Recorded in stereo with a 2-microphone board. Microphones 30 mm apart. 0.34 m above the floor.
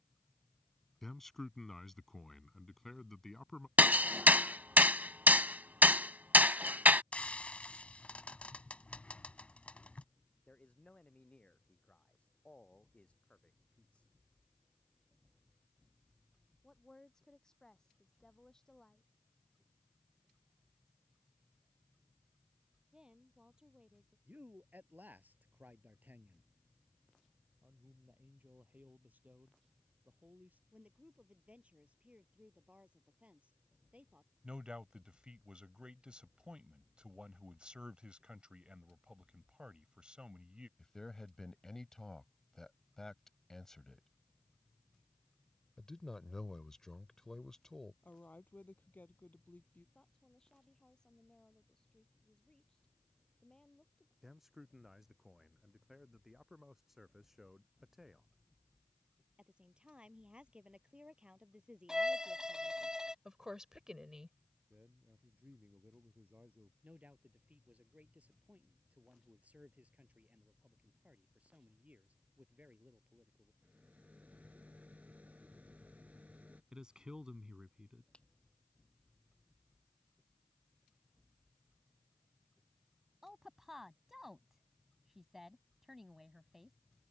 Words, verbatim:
Dem scrutinized the coin and declared that the upper... There is no enemy near, he cried. All is perfect peace. What words could express his devilish delight? Then Walter waited. You at last, cried D'Artagnan. On whom the angel hail bestowed, the holy... When the group of adventurers peered through the bars of the fence, they thought... No doubt the defeat was a great disappointment to one who had served his country and the Republican Party for so many years. If there had been any talk, that fact answered it. I did not know I was drunk till I was told. Arrived where they could get a good oblique view. But when the shabby house on the narrow little street was reached, the man looked at... Dem scrutinized the coin and declared that the uppermost surface showed a tail. At the same time, he has given a clear account of the physiology of pregnancy. Of course, Pickaninny. Then, after dreaming a little with his eyes open... No doubt the defeat was a great disappointment to one who had served his country and the Republican Party for so many years with very little political... It has killed him, he repeated. Oh, Papa, don't, she said, turning away her face.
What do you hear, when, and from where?
1.0 s a man speaking: 10° left (ahead or behind)
3.8 s hammering: 75° right (ahead or behind)
7.1 s frying: 45° left (ahead or behind)
10.5 s a man speaking: 45° left (ahead or behind)
16.6 s a woman speaking: 20° left (ahead or behind)
22.9 s a woman speaking: 25° right (ahead or behind)
24.3 s a man speaking: 80° right
27.6 s a man speaking: 70° right (ahead or behind)
30.7 s a woman speaking: 45° right (ahead or behind)
34.4 s a man speaking: 35° right (ahead or behind)
40.8 s a man speaking: 15° left (ahead or behind)
45.8 s a man speaking: 20° left (ahead or behind)
48.0 s a woman speaking: 70° left (ahead or behind)
50.0 s a woman speaking: 25° left (ahead or behind)
54.2 s a man speaking: 10° right (ahead or behind)
59.4 s a woman speaking: 35° right (ahead or behind)
61.9 s a violin: 20° right (ahead or behind)
63.2 s a woman speaking: 20° right (ahead or behind)
64.7 s a man speaking: 70° right (ahead or behind)
66.8 s a man speaking: 50° right (ahead or behind)
73.6 s a rattle: 55° right (ahead or behind)
76.7 s a man speaking: 25° right (ahead or behind)
78.1 s a finger snap: 40° left (ahead or behind)
83.2 s a woman speaking: 10° right (ahead or behind)